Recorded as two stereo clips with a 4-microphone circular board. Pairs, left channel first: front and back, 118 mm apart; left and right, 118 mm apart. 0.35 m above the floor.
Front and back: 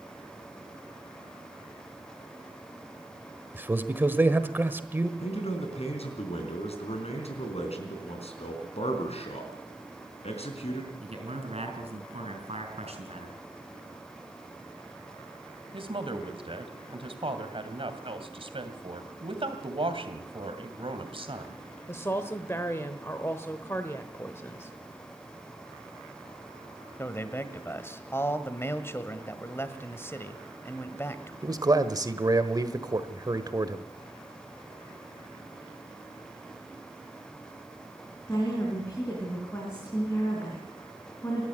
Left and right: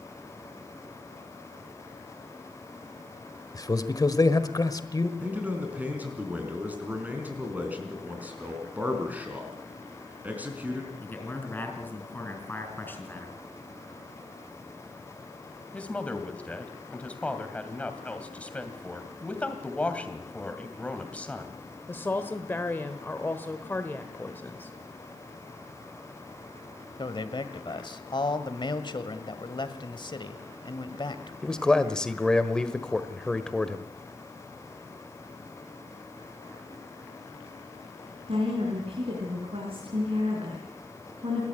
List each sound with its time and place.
3.5 s a man speaking: 120° left, 1.3 m
5.2 s a man speaking: 15° right, 4.5 m
11.0 s a man speaking: 160° left, 4.5 m
15.7 s a woman speaking: 165° left, 2.5 m
21.9 s a woman speaking: 40° left, 1.2 m
27.0 s a man speaking: 65° left, 1.6 m
31.4 s a man speaking: 170° left, 1.4 m
38.3 s a woman speaking: 65° right, 5 m